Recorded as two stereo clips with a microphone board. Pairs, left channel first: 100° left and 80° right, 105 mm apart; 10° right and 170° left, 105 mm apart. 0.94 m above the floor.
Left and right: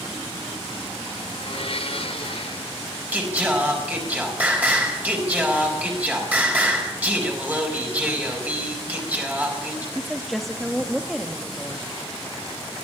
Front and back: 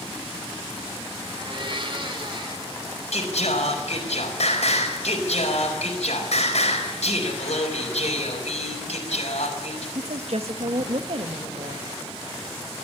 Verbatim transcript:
Good job, good job. Good job, good job. G W O D J O B, good job. It says Jessica won't look at it anymore.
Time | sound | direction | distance
1.3 | a blender | 130° left | 3.5 m
3.1 | singing | 5° right | 4.5 m
9.9 | a woman speaking | 170° right | 1.3 m